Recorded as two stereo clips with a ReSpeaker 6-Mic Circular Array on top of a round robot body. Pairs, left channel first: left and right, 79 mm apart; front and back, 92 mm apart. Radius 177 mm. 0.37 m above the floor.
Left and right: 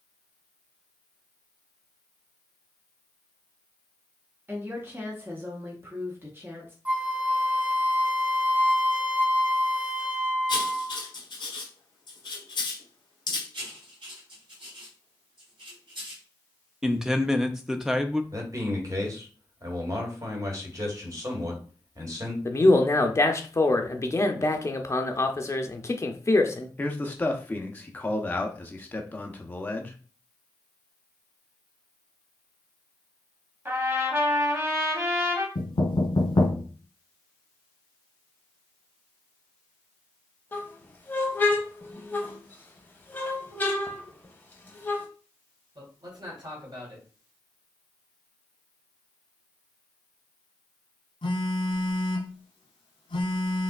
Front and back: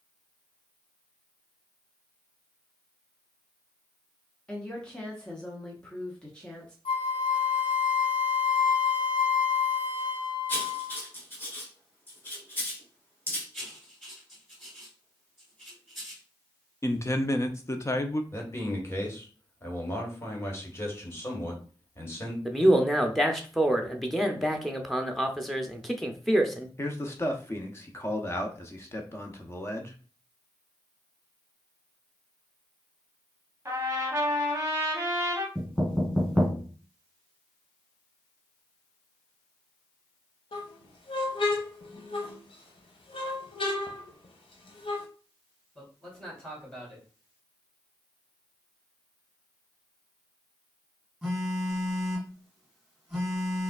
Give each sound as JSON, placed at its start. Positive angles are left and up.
{"t": 4.5, "sound": "a woman speaking", "azimuth_deg": -70, "distance_m": 1.3}
{"t": 6.8, "sound": "a flute", "azimuth_deg": -15, "distance_m": 0.6}
{"t": 10.5, "sound": "writing", "azimuth_deg": 70, "distance_m": 1.4}
{"t": 13.5, "sound": "writing", "azimuth_deg": -90, "distance_m": 2.5}
{"t": 16.8, "sound": "a man speaking", "azimuth_deg": -10, "distance_m": 0.8}
{"t": 18.3, "sound": "a man speaking", "azimuth_deg": -55, "distance_m": 1.8}
{"t": 22.4, "sound": "a man speaking", "azimuth_deg": 90, "distance_m": 0.9}
{"t": 26.8, "sound": "a man speaking", "azimuth_deg": 40, "distance_m": 1.0}
{"t": 33.6, "sound": "a trumpet", "azimuth_deg": -130, "distance_m": 1.8}
{"t": 35.5, "sound": "knocking", "azimuth_deg": 85, "distance_m": 1.6}
{"t": 40.5, "sound": "a squeak", "azimuth_deg": 20, "distance_m": 0.8}
{"t": 45.8, "sound": "a man speaking", "azimuth_deg": -80, "distance_m": 2.5}
{"t": 51.2, "sound": "a phone buzzing", "azimuth_deg": 90, "distance_m": 1.2}